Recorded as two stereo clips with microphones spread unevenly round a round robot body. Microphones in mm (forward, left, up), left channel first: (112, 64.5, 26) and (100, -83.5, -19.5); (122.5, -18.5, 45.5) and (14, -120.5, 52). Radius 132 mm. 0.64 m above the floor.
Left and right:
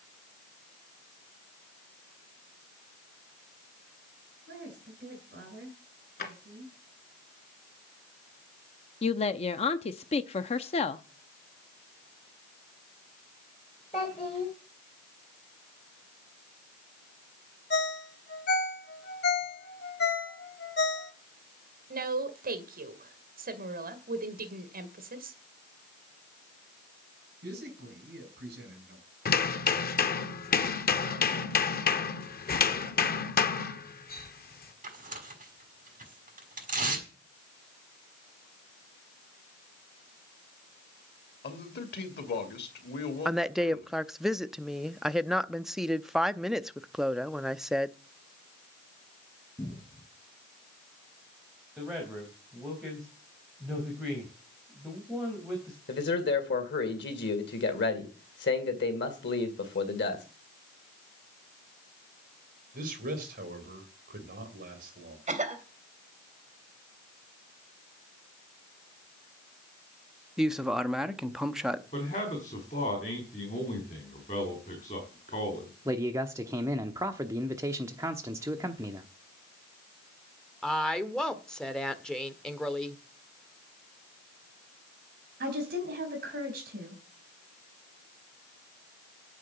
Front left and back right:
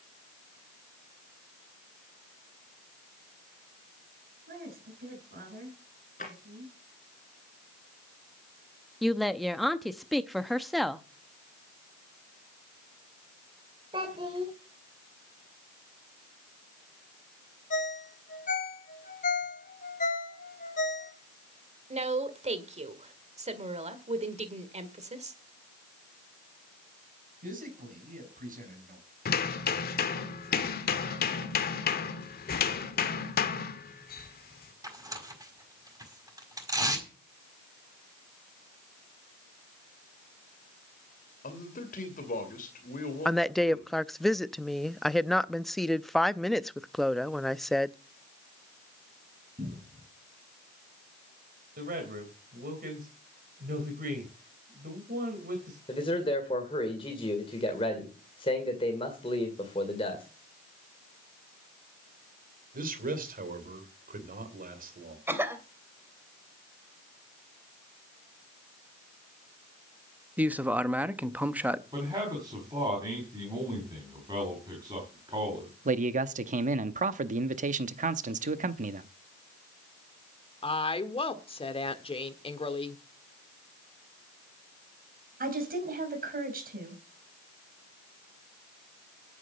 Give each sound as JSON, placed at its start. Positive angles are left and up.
{"t": 4.5, "sound": "a woman speaking", "azimuth_deg": -145, "distance_m": 6.5}
{"t": 6.2, "sound": "a drawer", "azimuth_deg": 105, "distance_m": 1.9}
{"t": 9.0, "sound": "a woman speaking", "azimuth_deg": 130, "distance_m": 0.5}
{"t": 13.9, "sound": "a child speaking", "azimuth_deg": 155, "distance_m": 1.5}
{"t": 17.7, "sound": "a ringtone", "azimuth_deg": 85, "distance_m": 2.0}
{"t": 21.9, "sound": "a woman speaking", "azimuth_deg": -95, "distance_m": 1.9}
{"t": 27.4, "sound": "a man speaking", "azimuth_deg": -115, "distance_m": 6.0}
{"t": 29.2, "sound": "hammering", "azimuth_deg": 60, "distance_m": 1.0}
{"t": 34.8, "sound": "tearing paper", "azimuth_deg": -70, "distance_m": 5.5}
{"t": 41.4, "sound": "a man speaking", "azimuth_deg": 80, "distance_m": 2.5}
{"t": 43.2, "sound": "a woman speaking", "azimuth_deg": -40, "distance_m": 0.6}
{"t": 49.6, "sound": "a cupboard door", "azimuth_deg": 155, "distance_m": 5.5}
{"t": 51.8, "sound": "a man speaking", "azimuth_deg": 180, "distance_m": 3.5}
{"t": 55.9, "sound": "a man speaking", "azimuth_deg": 105, "distance_m": 2.0}
{"t": 62.7, "sound": "a man speaking", "azimuth_deg": -125, "distance_m": 3.0}
{"t": 65.3, "sound": "a cough", "azimuth_deg": -60, "distance_m": 3.0}
{"t": 70.4, "sound": "a man speaking", "azimuth_deg": -65, "distance_m": 0.9}
{"t": 71.9, "sound": "a man speaking", "azimuth_deg": 150, "distance_m": 4.0}
{"t": 75.8, "sound": "a man speaking", "azimuth_deg": -150, "distance_m": 0.8}
{"t": 80.6, "sound": "a woman speaking", "azimuth_deg": -5, "distance_m": 1.5}
{"t": 85.4, "sound": "a woman speaking", "azimuth_deg": -125, "distance_m": 5.0}